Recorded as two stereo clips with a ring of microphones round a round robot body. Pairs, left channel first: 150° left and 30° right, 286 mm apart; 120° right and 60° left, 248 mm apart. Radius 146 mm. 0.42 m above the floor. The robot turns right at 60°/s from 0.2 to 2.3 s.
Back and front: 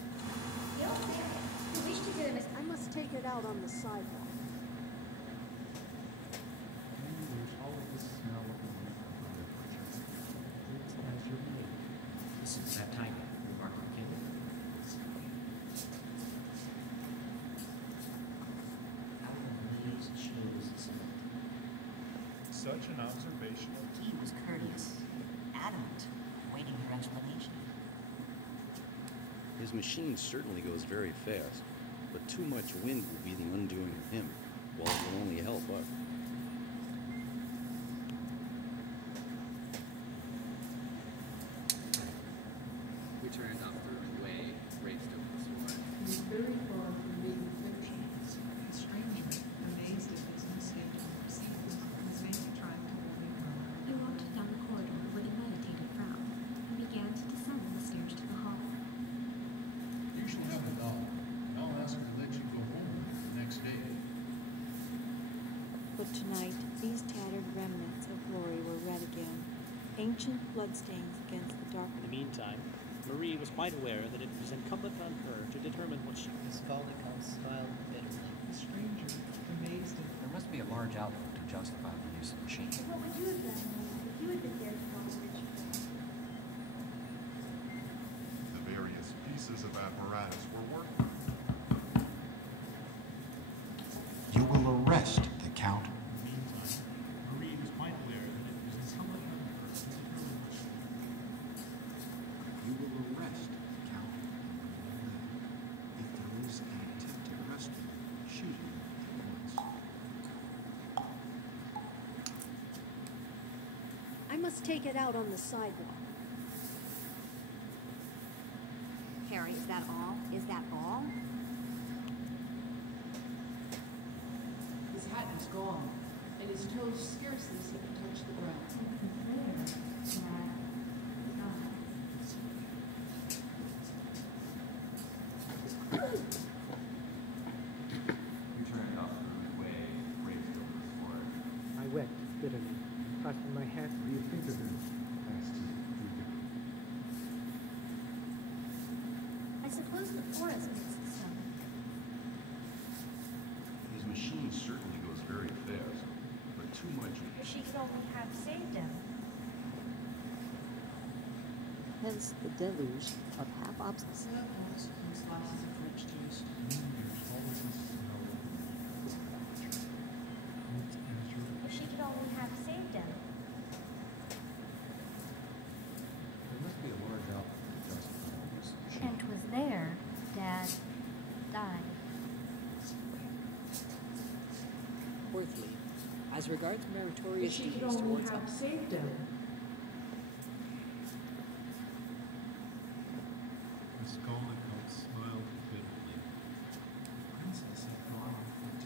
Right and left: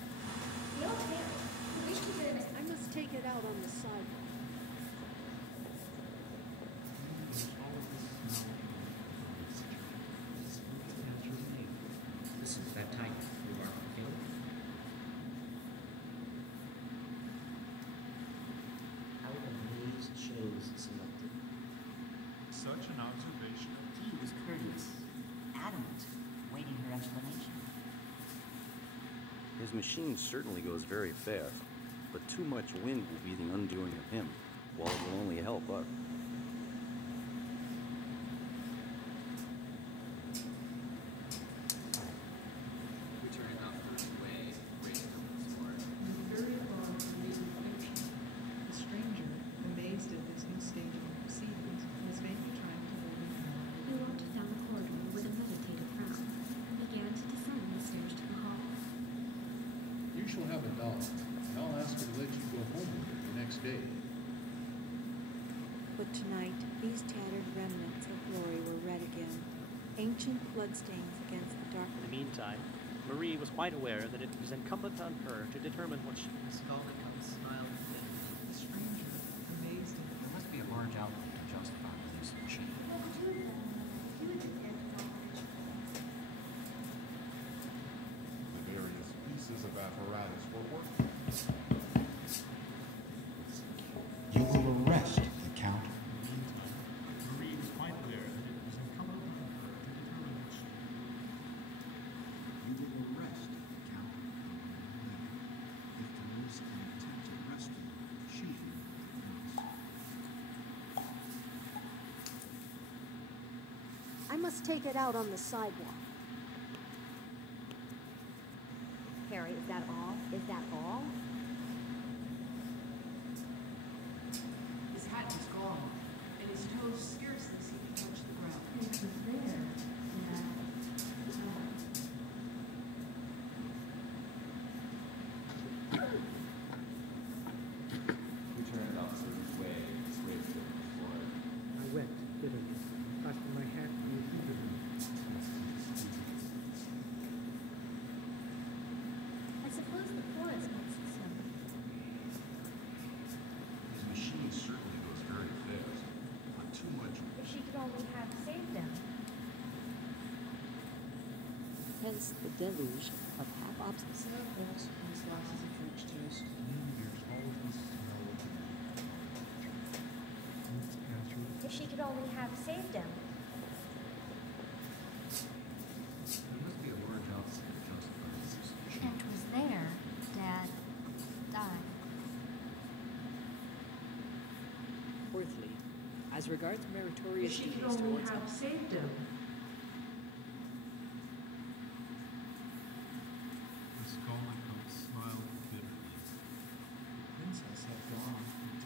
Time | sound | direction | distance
0.8 | a man speaking | 30° right | 10 m
2.5 | a woman speaking | 80° left | 1.5 m
7.0 | a man speaking | 50° left | 5 m
12.4 | a man speaking | 105° left | 7.5 m
19.2 | a man speaking | 135° left | 8.5 m
22.5 | a man speaking | 30° left | 2.5 m
23.9 | a man speaking | 30° right | 4.5 m
29.6 | a man speaking | 165° left | 0.8 m
34.9 | a gunshot | 35° right | 2 m
41.7 | a hiss | 50° right | 1.2 m
43.2 | a man speaking | 85° right | 5 m
46.0 | a woman speaking | 70° left | 9 m
48.7 | a woman speaking | 120° left | 6.5 m
53.9 | a woman speaking | 105° left | 4 m
60.1 | a man speaking | 155° left | 8.5 m
66.0 | a woman speaking | 95° left | 1.1 m
72.0 | a man speaking | 135° left | 0.7 m
76.4 | a man speaking | 30° left | 3 m
78.5 | a woman speaking | 35° left | 5 m
80.2 | a man speaking | 120° right | 3.5 m
82.8 | a woman speaking | 65° left | 7.5 m
88.5 | a man speaking | 10° right | 2.5 m
91.0 | tapping | 175° right | 1.3 m
94.3 | a man speaking | 5° right | 3 m
96.1 | a man speaking | 160° right | 4.5 m
102.6 | a man speaking | 70° right | 4.5 m
109.6 | a running tap | 60° right | 1.7 m
114.3 | a woman speaking | 125° left | 1.2 m
119.3 | a woman speaking | 35° right | 1.2 m
124.9 | a woman speaking | 45° left | 8 m
128.7 | a woman speaking | 115° left | 7 m
135.5 | running footsteps | 125° right | 3 m
138.5 | a man speaking | 125° left | 5.5 m
141.8 | a man speaking | 55° left | 1.5 m
144.0 | a man speaking | 65° left | 6 m
149.6 | a woman speaking | 45° right | 4 m
153.9 | a man speaking | 65° left | 6 m
157.4 | a woman speaking | 25° right | 3 m
162.0 | a man speaking | 30° left | 0.8 m
164.1 | a woman speaking | 110° left | 7.5 m
166.6 | a man speaking | 160° right | 3 m
171.6 | a woman speaking | 150° left | 3.5 m
176.5 | a man speaking | 75° left | 7 m
179.0 | a woman speaking | 125° right | 3 m
185.3 | a man speaking | 80° right | 1.1 m
187.4 | a woman speaking | 75° left | 7 m
194.0 | a man speaking | 80° right | 3.5 m
197.2 | a man speaking | 115° left | 6.5 m